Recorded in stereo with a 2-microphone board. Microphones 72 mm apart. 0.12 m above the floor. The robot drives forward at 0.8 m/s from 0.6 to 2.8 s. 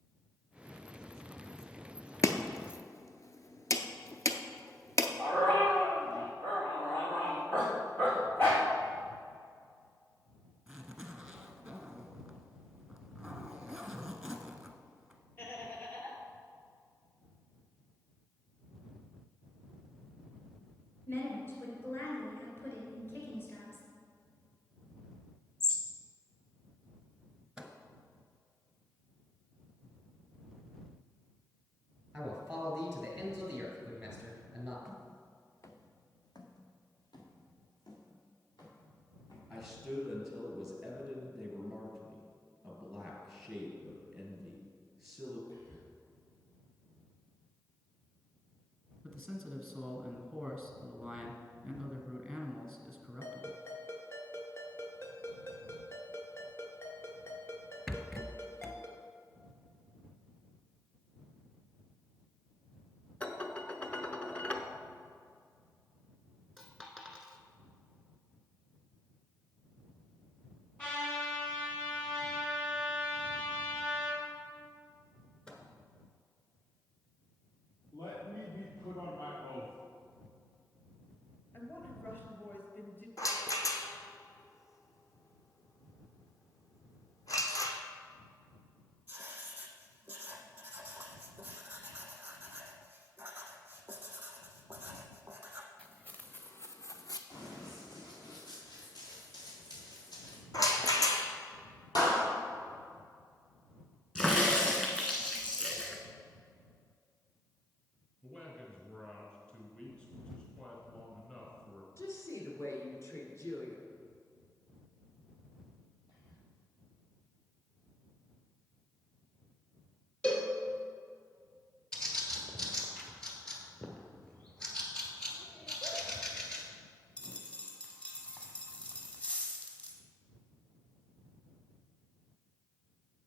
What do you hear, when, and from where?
2.2 s chopping: 45° left (ahead or behind), 0.6 m; by 5.1 s 50° left (ahead or behind), 0.6 m
5.2 s a dog barking: 35° left (ahead or behind), 3.5 m
10.7 s a zipper: 10° right (ahead or behind), 0.9 m
15.4 s laughter: 30° left (ahead or behind), 2 m
21.1 s a woman speaking: 35° left (ahead or behind), 2 m
25.6 s a bird: 10° left (ahead or behind), 1.1 m
27.6 s a microwave: 10° right (ahead or behind), 1.1 m
32.1 s a man speaking: 10° right (ahead or behind), 1.9 m
34.9 s footsteps: centre (ahead or behind), 1.3 m; by 39.4 s 70° left (ahead or behind), 4.5 m
39.5 s a man speaking: 5° right (ahead or behind), 2.5 m
45.5 s whispering: 65° left (ahead or behind), 3 m
49.0 s a man speaking: centre (ahead or behind), 1.3 m
53.2 s a ringtone: 35° left (ahead or behind), 1.4 m
57.9 s a rattle: centre (ahead or behind), 0.6 m
63.2 s dishes clattering: 20° left (ahead or behind), 0.8 m
66.6 s a dropped coin: 5° left (ahead or behind), 1.2 m
70.8 s a trumpet: 25° left (ahead or behind), 4 m
75.5 s a microwave: 15° left (ahead or behind), 1.3 m
77.9 s a man speaking: 60° left (ahead or behind), 2.5 m
81.5 s a woman speaking: 25° left (ahead or behind), 2.0 m
83.2 s a rattle: 50° left (ahead or behind), 0.9 m
89.1 s writing: 25° right (ahead or behind), 1.2 m
95.8 s footsteps: 15° left (ahead or behind), 1.1 m; by 97.2 s 60° left (ahead or behind), 0.6 m
97.3 s running footsteps: 75° left (ahead or behind), 4 m; by 100.4 s 70° left (ahead or behind), 3 m
100.5 s a rattle: 55° left (ahead or behind), 1.2 m
102.0 s a clap: 65° left (ahead or behind), 2 m
104.2 s a crack: 15° left (ahead or behind), 1.9 m
108.2 s a man speaking: 15° left (ahead or behind), 1.3 m
112.0 s a woman speaking: 40° left (ahead or behind), 1.9 m
116.1 s whispering: 70° left (ahead or behind), 4 m
120.2 s a cowbell: 20° left (ahead or behind), 2 m
121.9 s a bird: 10° left (ahead or behind), 1.7 m
127.2 s a dropped coin: 15° left (ahead or behind), 1.3 m